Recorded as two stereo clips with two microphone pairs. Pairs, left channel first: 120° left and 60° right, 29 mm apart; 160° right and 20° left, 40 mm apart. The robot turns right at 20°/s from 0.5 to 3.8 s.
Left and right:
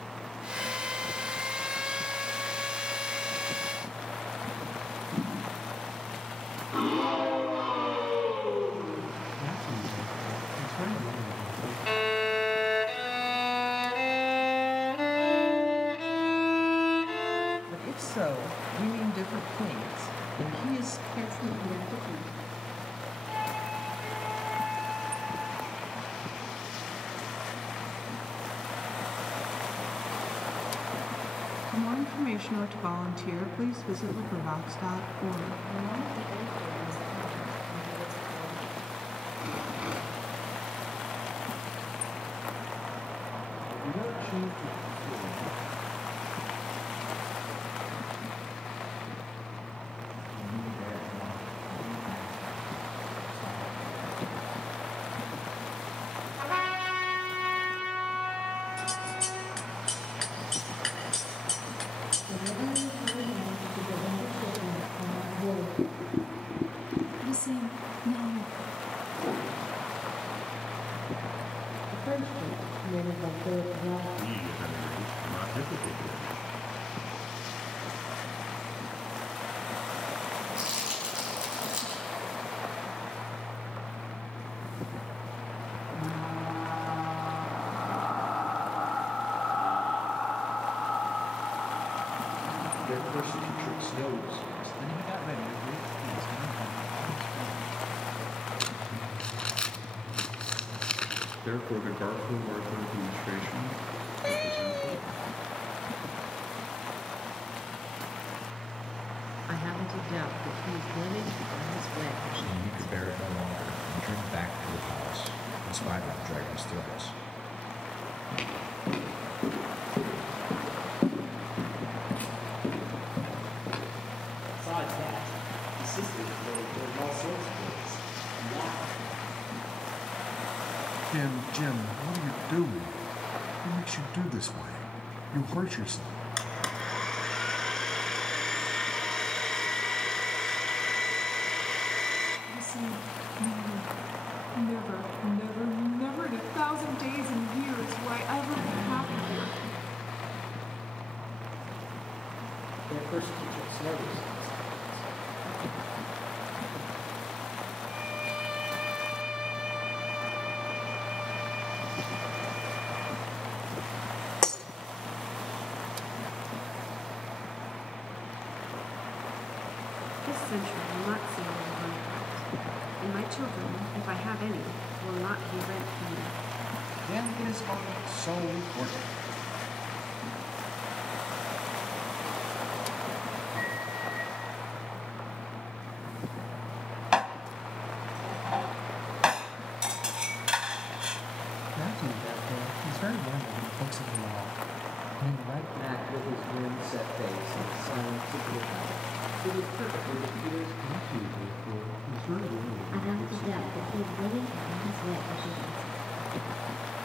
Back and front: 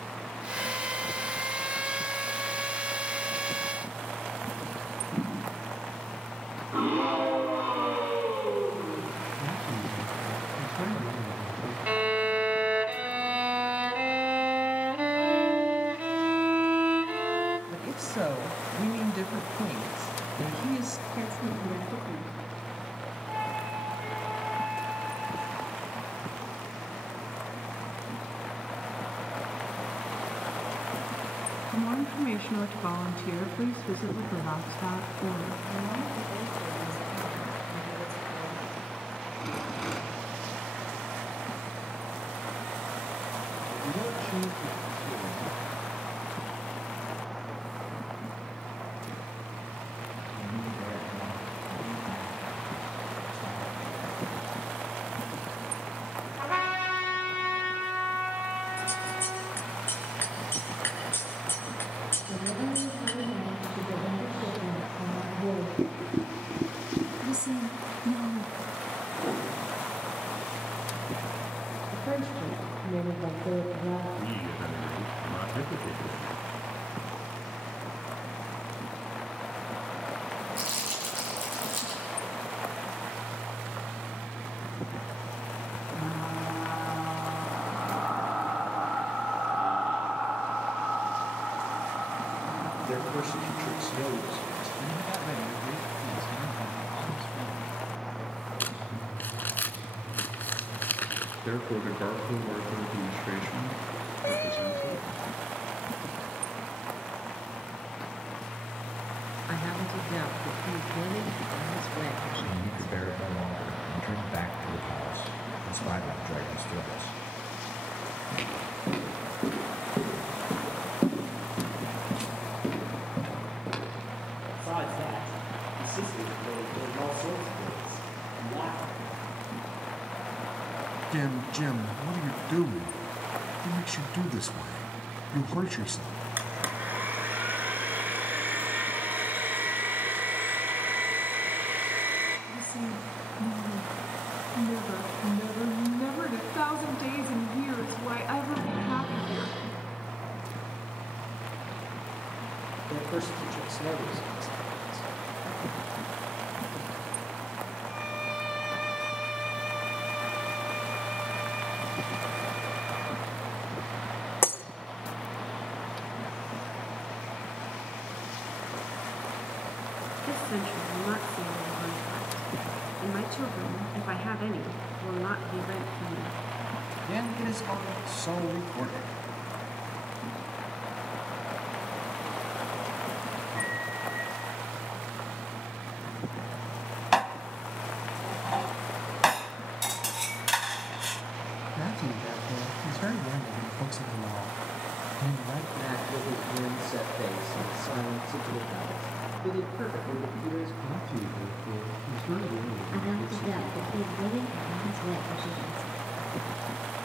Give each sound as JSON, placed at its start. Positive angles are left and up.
{"t": 5.1, "sound": "a thud", "azimuth_deg": -40, "distance_m": 8.0}
{"t": 6.7, "sound": "a scream", "azimuth_deg": 45, "distance_m": 8.5}
{"t": 9.4, "sound": "a man speaking", "azimuth_deg": 20, "distance_m": 1.6}
{"t": 11.9, "sound": "a violin", "azimuth_deg": 35, "distance_m": 0.8}
{"t": 17.7, "sound": "a woman speaking", "azimuth_deg": 75, "distance_m": 1.0}
{"t": 21.2, "sound": "a woman speaking", "azimuth_deg": -5, "distance_m": 4.5}
{"t": 23.3, "sound": "a flute", "azimuth_deg": -20, "distance_m": 6.0}
{"t": 31.7, "sound": "a woman speaking", "azimuth_deg": -120, "distance_m": 2.0}
{"t": 35.7, "sound": "a woman speaking", "azimuth_deg": 5, "distance_m": 5.5}
{"t": 39.4, "sound": "a rattle", "azimuth_deg": -75, "distance_m": 2.0}
{"t": 43.7, "sound": "a man speaking", "azimuth_deg": 125, "distance_m": 4.5}
{"t": 50.4, "sound": "a man speaking", "azimuth_deg": 80, "distance_m": 8.5}
{"t": 56.4, "sound": "a trumpet", "azimuth_deg": -25, "distance_m": 9.5}
{"t": 58.8, "sound": "scissors", "azimuth_deg": -165, "distance_m": 3.5}
{"t": 62.3, "sound": "a woman speaking", "azimuth_deg": 60, "distance_m": 6.0}
{"t": 65.8, "sound": "tapping", "azimuth_deg": 0, "distance_m": 1.8}
{"t": 67.2, "sound": "a woman speaking", "azimuth_deg": 80, "distance_m": 1.6}
{"t": 69.2, "sound": "a piano", "azimuth_deg": 105, "distance_m": 4.5}
{"t": 71.9, "sound": "a woman speaking", "azimuth_deg": 100, "distance_m": 3.5}
{"t": 74.2, "sound": "a man speaking", "azimuth_deg": 170, "distance_m": 2.0}
{"t": 80.5, "sound": "crumpling", "azimuth_deg": -5, "distance_m": 8.0}
{"t": 86.0, "sound": "frying", "azimuth_deg": 70, "distance_m": 9.0}
{"t": 92.9, "sound": "a man speaking", "azimuth_deg": 90, "distance_m": 4.5}
{"t": 94.8, "sound": "a man speaking", "azimuth_deg": 150, "distance_m": 1.4}
{"t": 98.6, "sound": "crumpling", "azimuth_deg": 170, "distance_m": 0.9}
{"t": 101.5, "sound": "a man speaking", "azimuth_deg": -45, "distance_m": 4.0}
{"t": 103.9, "sound": "a cat meowing", "azimuth_deg": -160, "distance_m": 0.5}
{"t": 109.5, "sound": "a woman speaking", "azimuth_deg": -105, "distance_m": 2.5}
{"t": 112.5, "sound": "a man speaking", "azimuth_deg": -150, "distance_m": 4.0}
{"t": 118.3, "sound": "footsteps", "azimuth_deg": 65, "distance_m": 6.0}
{"t": 124.6, "sound": "a man speaking", "azimuth_deg": 65, "distance_m": 7.0}
{"t": 131.1, "sound": "a man speaking", "azimuth_deg": 130, "distance_m": 1.3}
{"t": 136.4, "sound": "a blender", "azimuth_deg": 55, "distance_m": 1.7}
{"t": 142.5, "sound": "a woman speaking", "azimuth_deg": 155, "distance_m": 2.0}
{"t": 148.6, "sound": "a cupboard door", "azimuth_deg": -55, "distance_m": 6.5}
{"t": 152.9, "sound": "a man speaking", "azimuth_deg": 100, "distance_m": 9.0}
{"t": 157.9, "sound": "a violin", "azimuth_deg": -45, "distance_m": 1.0}
{"t": 164.4, "sound": "breaking glass", "azimuth_deg": 180, "distance_m": 0.5}
{"t": 170.3, "sound": "a woman speaking", "azimuth_deg": -110, "distance_m": 2.5}
{"t": 177.1, "sound": "a man speaking", "azimuth_deg": -70, "distance_m": 1.7}
{"t": 183.5, "sound": "a microwave", "azimuth_deg": 0, "distance_m": 8.0}
{"t": 187.1, "sound": "dishes clattering", "azimuth_deg": -60, "distance_m": 0.9}
{"t": 191.8, "sound": "a man speaking", "azimuth_deg": 150, "distance_m": 1.0}
{"t": 195.8, "sound": "a man speaking", "azimuth_deg": -70, "distance_m": 3.0}
{"t": 200.8, "sound": "a man speaking", "azimuth_deg": -55, "distance_m": 2.5}
{"t": 202.9, "sound": "a woman speaking", "azimuth_deg": -35, "distance_m": 3.0}